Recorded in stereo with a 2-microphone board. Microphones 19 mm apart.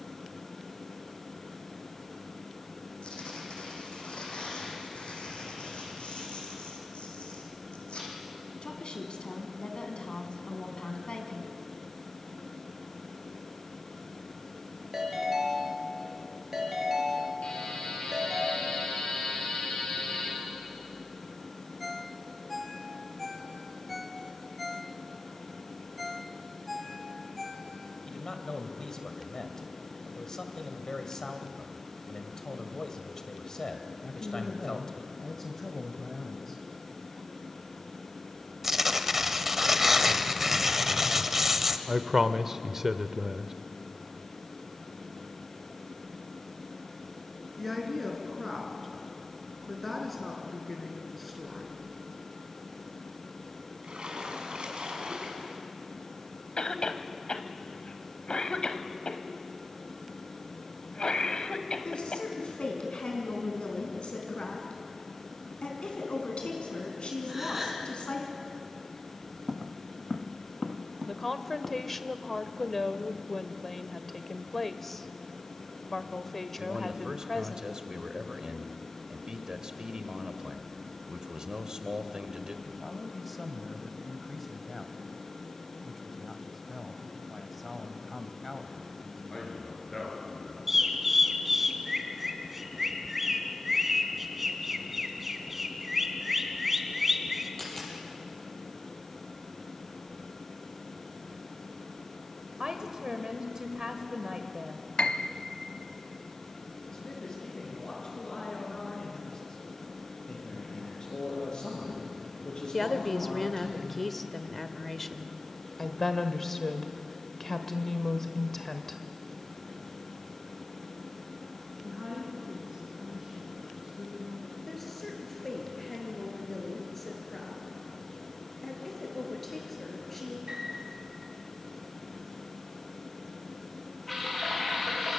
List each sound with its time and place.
3.0 s tearing paper: 75° left (ahead or behind), 5 m
8.6 s a woman speaking: 60° left (ahead or behind), 3 m
14.9 s a ringtone: 20° right (ahead or behind), 5 m
17.4 s a buzzer: 60° left (ahead or behind), 8 m
21.8 s a ringtone: 5° left (ahead or behind), 2 m
28.1 s a man speaking: 30° left (ahead or behind), 2 m
34.0 s a man speaking: 10° left (ahead or behind), 1.5 m
38.6 s tearing paper: 15° right (ahead or behind), 1.1 m
41.9 s a man speaking: 20° right (ahead or behind), 0.9 m
47.6 s a woman speaking: 5° left (ahead or behind), 4 m
53.8 s a splash: 70° right (ahead or behind), 4 m
56.6 s a cough: 50° left (ahead or behind), 1.8 m
61.9 s a woman speaking: 65° left (ahead or behind), 4.5 m
67.3 s a gasp: 10° right (ahead or behind), 3 m
69.5 s footsteps: 10° right (ahead or behind), 0.6 m; by 71.9 s 5° right (ahead or behind), 2.5 m
71.1 s a woman speaking: 15° left (ahead or behind), 1.1 m
76.6 s a man speaking: 40° right (ahead or behind), 1.8 m
82.7 s a man speaking: centre (ahead or behind), 2 m
89.3 s a man speaking: 20° left (ahead or behind), 5.5 m
90.7 s a bird: 5° right (ahead or behind), 1.8 m
97.6 s a dropped coin: 15° left (ahead or behind), 6 m
102.6 s a woman speaking: 40° right (ahead or behind), 1.5 m
105.0 s a piano: 75° left (ahead or behind), 1.0 m
106.9 s a man speaking: 35° left (ahead or behind), 6.5 m
110.3 s a man speaking: 45° left (ahead or behind), 7 m
112.7 s a woman speaking: 10° left (ahead or behind), 1.1 m
115.8 s a woman speaking: 15° left (ahead or behind), 1.5 m
121.8 s a woman speaking: 30° right (ahead or behind), 4 m
124.7 s a woman speaking: 15° left (ahead or behind), 5 m
130.5 s a piano: 50° right (ahead or behind), 8.5 m
134.1 s typing on a keyboard: 10° left (ahead or behind), 7.5 m